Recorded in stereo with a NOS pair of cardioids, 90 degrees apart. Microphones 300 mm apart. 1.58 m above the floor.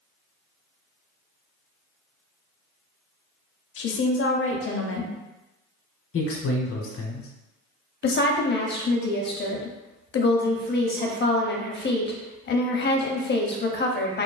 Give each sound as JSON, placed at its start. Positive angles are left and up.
{"t": 3.8, "sound": "a woman speaking", "azimuth_deg": 45, "distance_m": 0.6}
{"t": 6.1, "sound": "a man speaking", "azimuth_deg": 50, "distance_m": 0.8}
{"t": 8.0, "sound": "a woman speaking", "azimuth_deg": 35, "distance_m": 0.6}